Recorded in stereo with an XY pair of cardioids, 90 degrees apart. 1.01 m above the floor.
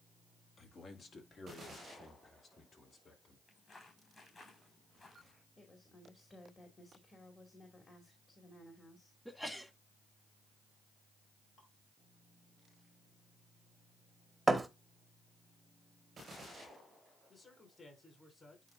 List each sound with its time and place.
0.6 s a man speaking: 55° left, 2.0 m
3.5 s footsteps: 35° left, 4 m
5.6 s a woman speaking: 30° left, 2.5 m
9.2 s a sneeze: 10° left, 1.5 m
11.6 s dripping: 65° left, 4.5 m
14.5 s a thud: 15° right, 1.0 m
17.3 s a man speaking: 35° left, 4 m